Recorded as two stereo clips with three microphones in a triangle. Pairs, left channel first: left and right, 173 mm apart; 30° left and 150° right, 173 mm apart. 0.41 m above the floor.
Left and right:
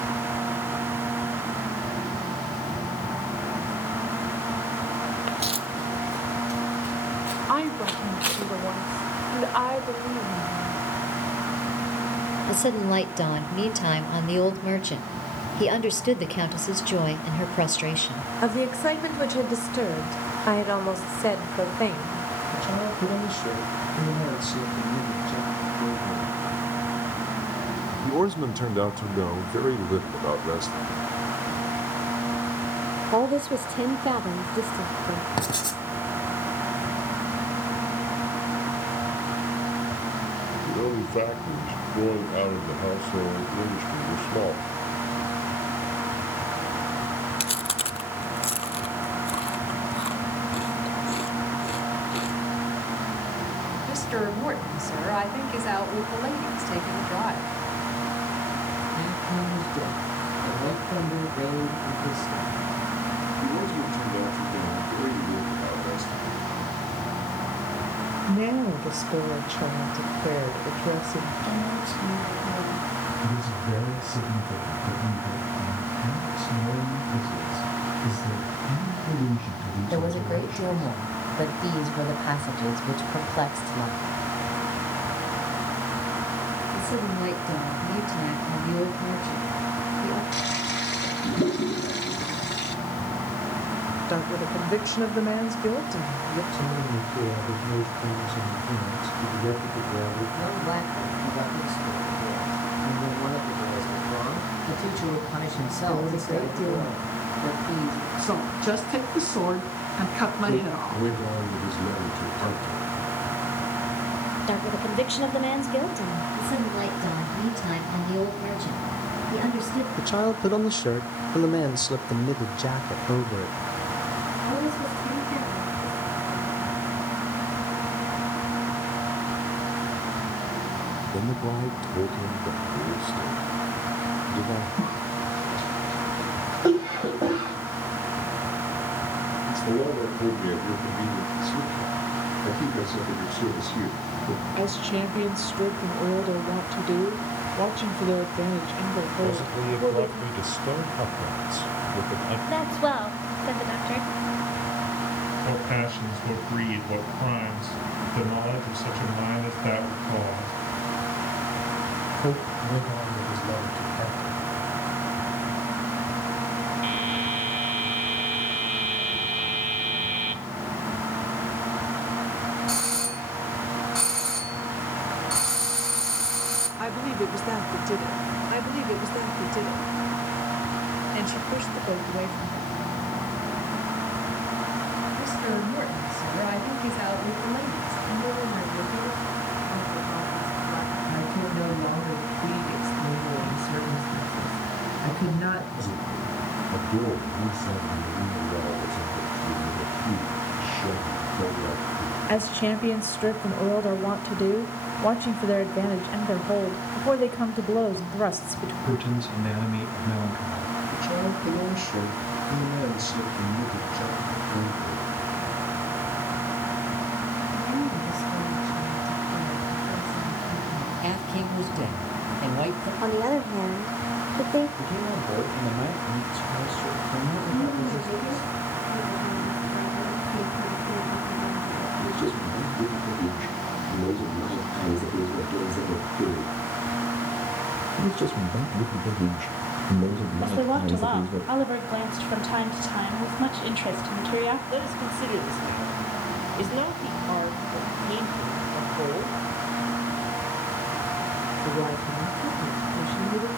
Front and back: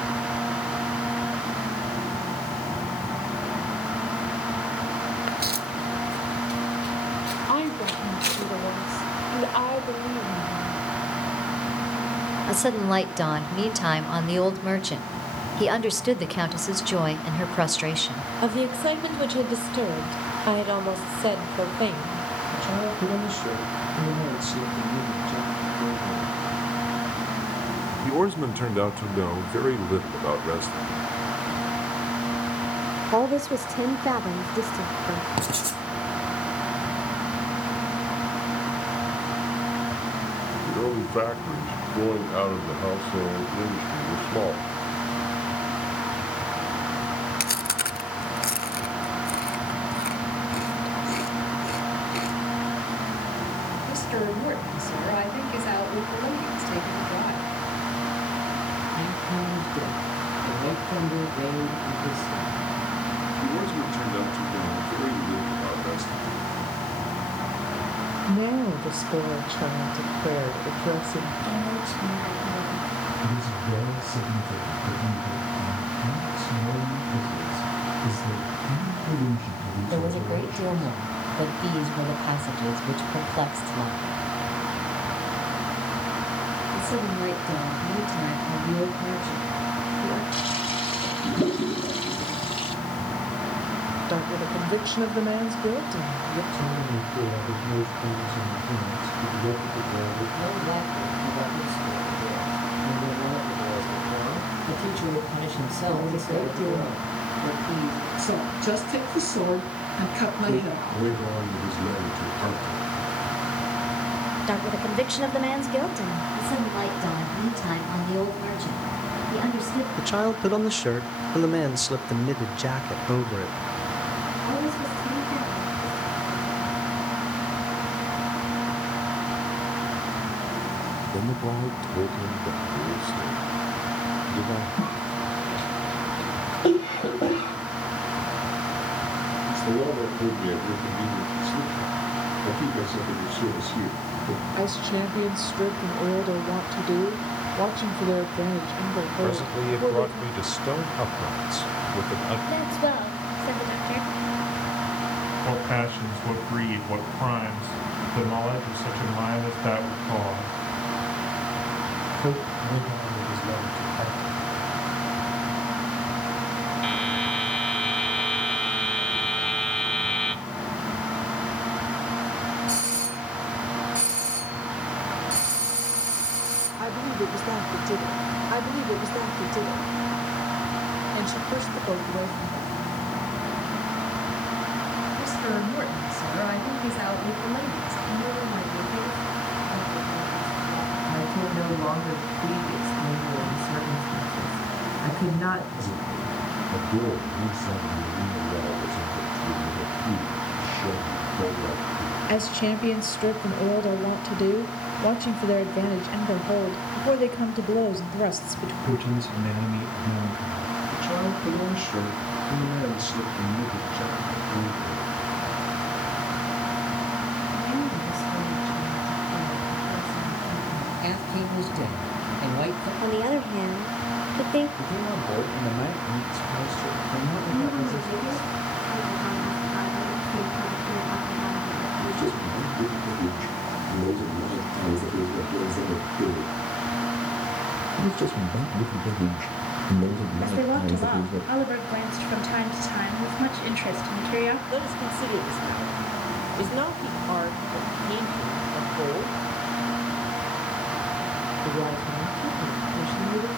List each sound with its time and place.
5.3 s footsteps: 130° right, 0.7 m; by 8.5 s 170° right, 4 m
7.5 s a woman speaking: 10° right, 1.6 m
12.5 s a woman speaking: 120° left, 1.3 m
18.4 s a woman speaking: 160° left, 1.7 m
22.5 s a man speaking: 155° left, 5 m
28.0 s a man speaking: 90° right, 0.9 m
33.1 s a woman speaking: 100° right, 0.8 m
35.4 s writing: 155° left, 2.0 m
40.7 s a man speaking: 110° left, 1.5 m
47.4 s chewing: 40° left, 0.6 m
53.9 s a woman speaking: straight ahead, 2.5 m
59.0 s a man speaking: 160° left, 9 m
63.4 s a man speaking: 60° right, 6.5 m
68.3 s a woman speaking: 105° right, 1.6 m
71.4 s a woman speaking: 135° left, 7 m
73.2 s a man speaking: straight behind, 6 m
79.9 s a woman speaking: 155° left, 2 m
86.7 s a woman speaking: 135° left, 7.5 m
90.3 s a toilet flushing: 85° left, 1.3 m
94.1 s a woman speaking: 155° left, 1.3 m
96.5 s a man speaking: straight behind, 6 m
100.4 s a man speaking: 165° left, 3.5 m
105.9 s a woman speaking: 165° left, 8 m
108.2 s a woman speaking: 175° right, 4 m
110.4 s a man speaking: 150° left, 5 m
114.5 s a woman speaking: 125° left, 1.8 m
116.3 s a woman speaking: 55° right, 4.5 m
120.0 s a man speaking: 120° left, 0.9 m
124.4 s a woman speaking: 140° left, 9 m
131.1 s a man speaking: 65° left, 1.0 m
134.8 s a cough: 25° right, 2.5 m
139.5 s a man speaking: 155° left, 7.5 m
144.6 s a woman speaking: 105° right, 1.5 m
149.2 s a man speaking: 65° right, 1.3 m
152.5 s a woman speaking: 10° left, 2 m
155.4 s a man speaking: 70° right, 4 m
162.2 s a man speaking: 150° left, 2.5 m
166.8 s a buzzer: 55° right, 1.4 m
172.7 s a doorbell: 175° left, 3 m
176.8 s a woman speaking: 175° left, 0.9 m
178.5 s a woman speaking: 90° right, 1.4 m
185.2 s a woman speaking: 45° right, 6.5 m
188.1 s a woman speaking: 160° left, 4.5 m
191.1 s a woman speaking: 110° left, 3 m
195.7 s a man speaking: 140° left, 9.5 m
202.3 s a woman speaking: 15° left, 1.5 m
208.9 s a man speaking: 175° right, 3.5 m
210.9 s a man speaking: 65° right, 5.5 m
217.5 s a woman speaking: 20° right, 5.5 m
221.0 s a man speaking: 130° right, 2.5 m
223.0 s a woman speaking: 155° right, 1.4 m
224.8 s a man speaking: 40° right, 1.9 m
227.5 s a woman speaking: 125° left, 4.5 m
232.0 s a man speaking: 175° left, 6.5 m
238.0 s a man speaking: 125° right, 1.5 m
240.4 s a woman speaking: 150° right, 3 m
244.7 s a man speaking: 110° right, 1.9 m
251.6 s a woman speaking: 165° left, 7 m